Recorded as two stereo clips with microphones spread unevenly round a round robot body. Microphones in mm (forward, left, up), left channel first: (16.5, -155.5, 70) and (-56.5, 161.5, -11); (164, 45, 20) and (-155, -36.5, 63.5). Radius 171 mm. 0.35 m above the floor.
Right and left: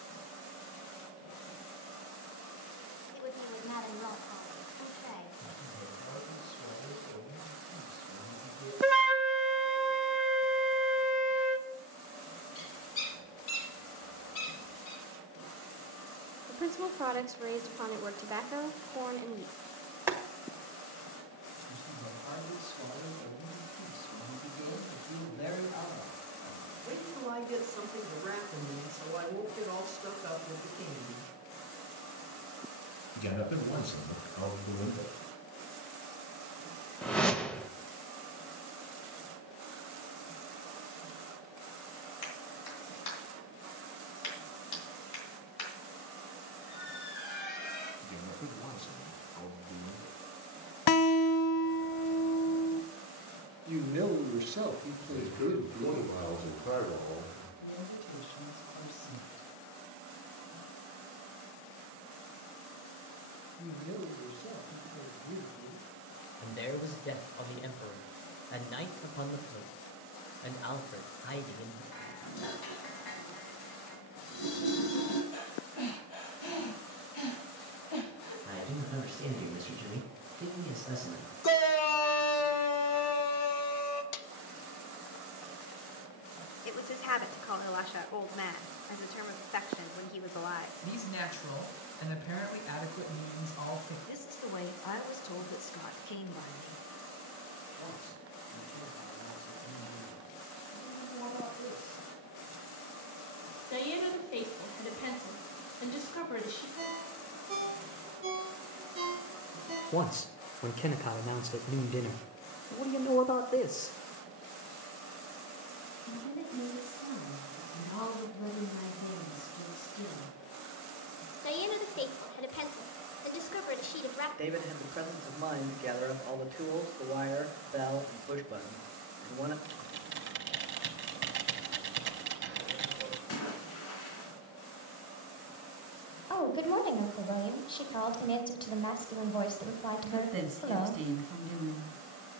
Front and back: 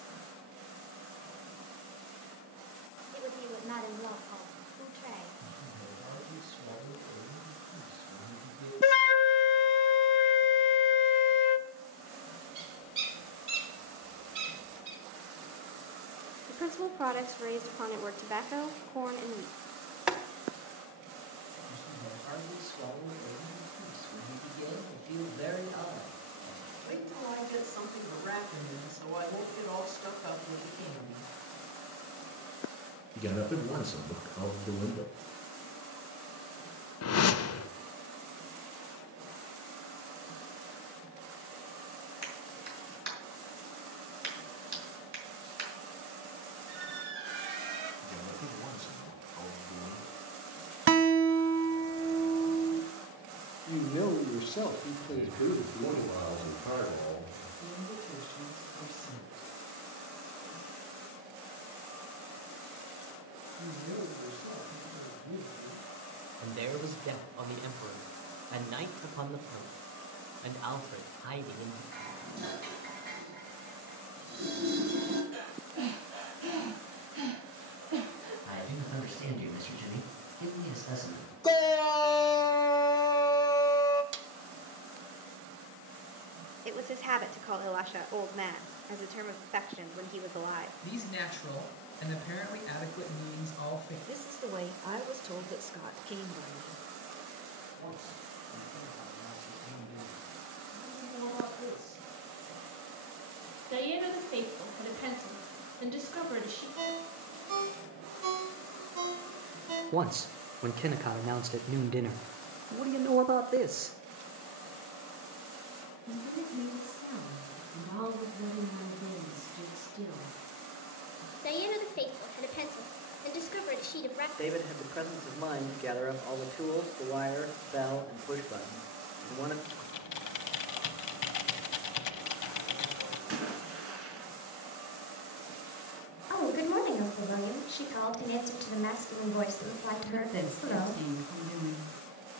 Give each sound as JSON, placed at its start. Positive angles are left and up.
{"t": 3.1, "sound": "a woman speaking", "azimuth_deg": -100, "distance_m": 2.0}
{"t": 5.4, "sound": "a man speaking", "azimuth_deg": -135, "distance_m": 8.0}
{"t": 8.8, "sound": "a flute", "azimuth_deg": 20, "distance_m": 0.7}
{"t": 12.6, "sound": "a bird", "azimuth_deg": -125, "distance_m": 8.5}
{"t": 16.5, "sound": "a woman speaking", "azimuth_deg": 105, "distance_m": 0.9}
{"t": 20.1, "sound": "boiling", "azimuth_deg": 90, "distance_m": 1.3}
{"t": 21.7, "sound": "a man speaking", "azimuth_deg": -115, "distance_m": 3.0}
{"t": 26.8, "sound": "a woman speaking", "azimuth_deg": 165, "distance_m": 3.0}
{"t": 33.1, "sound": "a man speaking", "azimuth_deg": -75, "distance_m": 5.0}
{"t": 37.0, "sound": "a whoosh", "azimuth_deg": 20, "distance_m": 0.6}
{"t": 42.2, "sound": "a clap", "azimuth_deg": -100, "distance_m": 4.5}
{"t": 46.7, "sound": "a squeak", "azimuth_deg": -140, "distance_m": 2.5}
{"t": 48.0, "sound": "a man speaking", "azimuth_deg": -155, "distance_m": 2.5}
{"t": 50.9, "sound": "a guitar", "azimuth_deg": -110, "distance_m": 0.9}
{"t": 53.7, "sound": "a man speaking", "azimuth_deg": 80, "distance_m": 1.6}
{"t": 55.1, "sound": "a man speaking", "azimuth_deg": -140, "distance_m": 7.5}
{"t": 57.6, "sound": "a woman speaking", "azimuth_deg": -85, "distance_m": 4.0}
{"t": 63.6, "sound": "a man speaking", "azimuth_deg": -150, "distance_m": 6.0}
{"t": 66.4, "sound": "a man speaking", "azimuth_deg": -140, "distance_m": 1.6}
{"t": 71.9, "sound": "dishes clattering", "azimuth_deg": -100, "distance_m": 2.5}
{"t": 75.3, "sound": "breathing", "azimuth_deg": -110, "distance_m": 5.5}
{"t": 78.5, "sound": "a man speaking", "azimuth_deg": 170, "distance_m": 4.0}
{"t": 81.4, "sound": "a shout", "azimuth_deg": -45, "distance_m": 1.0}
{"t": 84.1, "sound": "a snare drum", "azimuth_deg": -105, "distance_m": 0.8}
{"t": 86.7, "sound": "a woman speaking", "azimuth_deg": -100, "distance_m": 0.9}
{"t": 90.8, "sound": "a man speaking", "azimuth_deg": -25, "distance_m": 1.5}
{"t": 94.1, "sound": "a woman speaking", "azimuth_deg": -90, "distance_m": 1.2}
{"t": 97.8, "sound": "a man speaking", "azimuth_deg": -105, "distance_m": 3.0}
{"t": 103.7, "sound": "a woman speaking", "azimuth_deg": -115, "distance_m": 2.0}
{"t": 106.8, "sound": "a ringtone", "azimuth_deg": 170, "distance_m": 3.5}
{"t": 109.9, "sound": "a man speaking", "azimuth_deg": -145, "distance_m": 0.8}
{"t": 116.1, "sound": "a woman speaking", "azimuth_deg": -115, "distance_m": 4.5}
{"t": 121.4, "sound": "a woman speaking", "azimuth_deg": -25, "distance_m": 1.2}
{"t": 124.4, "sound": "a man speaking", "azimuth_deg": 90, "distance_m": 1.8}
{"t": 129.7, "sound": "typing on a keyboard", "azimuth_deg": 50, "distance_m": 0.8}
{"t": 133.3, "sound": "a splash", "azimuth_deg": -115, "distance_m": 2.5}
{"t": 136.3, "sound": "a woman speaking", "azimuth_deg": 10, "distance_m": 1.6}
{"t": 140.1, "sound": "a woman speaking", "azimuth_deg": 90, "distance_m": 2.0}